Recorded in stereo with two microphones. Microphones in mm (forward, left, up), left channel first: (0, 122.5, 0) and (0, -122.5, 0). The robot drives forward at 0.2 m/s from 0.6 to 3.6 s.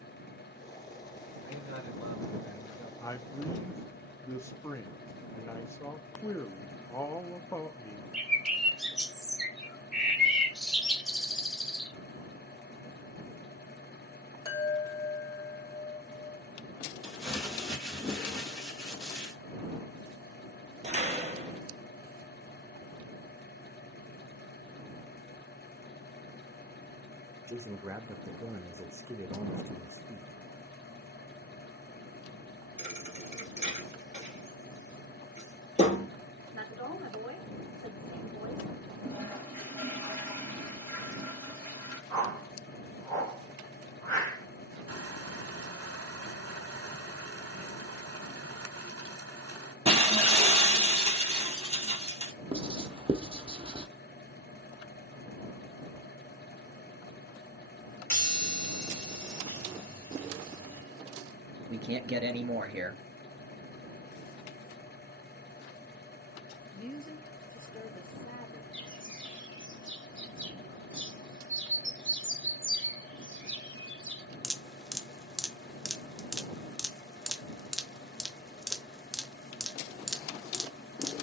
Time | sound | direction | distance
1.4 | a man speaking | 60° left (ahead or behind) | 2 m
3.0 | a man speaking | 15° left (ahead or behind) | 0.5 m
8.1 | a bird | centre (ahead or behind) | 1.4 m
14.4 | a chime | 15° left (ahead or behind) | 1.9 m
17.0 | crumpling | centre (ahead or behind) | 2.5 m
20.8 | a door slam | 25° right (ahead or behind) | 0.9 m
27.5 | a man speaking | 10° right (ahead or behind) | 0.9 m
32.8 | a thud | 30° left (ahead or behind) | 1.8 m
36.5 | a woman speaking | 80° left | 1.6 m
39.0 | a toilet flushing | 10° left (ahead or behind) | 2.0 m
42.1 | a whoosh | 10° left (ahead or behind) | 1.6 m
44.9 | crushing | 70° right (ahead or behind) | 0.8 m
49.9 | breaking glass | 25° right (ahead or behind) | 1.0 m
52.5 | writing | 20° right (ahead or behind) | 0.7 m
58.1 | a chime | 10° left (ahead or behind) | 2 m
61.7 | a man speaking | 45° right (ahead or behind) | 0.7 m
66.7 | a woman speaking | 35° left (ahead or behind) | 1.3 m
68.7 | a bird | 50° left (ahead or behind) | 2 m
74.4 | dripping | centre (ahead or behind) | 0.5 m